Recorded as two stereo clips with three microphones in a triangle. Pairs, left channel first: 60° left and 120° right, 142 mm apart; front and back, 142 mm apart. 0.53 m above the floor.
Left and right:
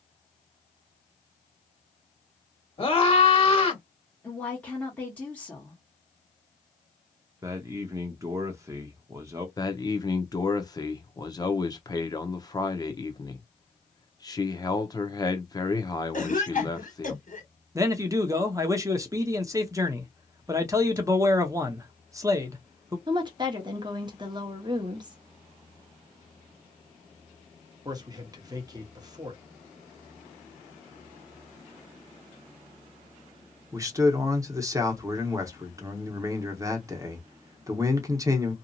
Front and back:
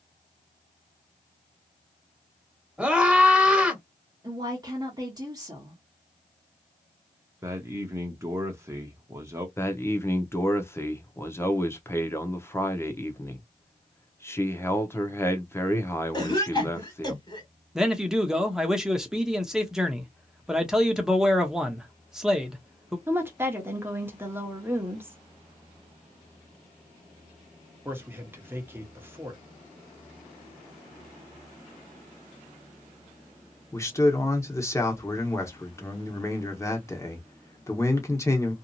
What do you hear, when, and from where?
2.8 s a scream: 95° left, 1.7 m
4.2 s a woman speaking: 135° left, 1.3 m
7.4 s a man speaking: 145° right, 0.7 m
9.6 s a man speaking: 50° left, 0.7 m
16.1 s a cough: 55° left, 1.8 m
17.8 s a man speaking: 100° right, 0.7 m
23.1 s a woman speaking: 120° right, 0.9 m
27.9 s a man speaking: 125° right, 0.9 m
33.7 s a man speaking: 60° right, 1.0 m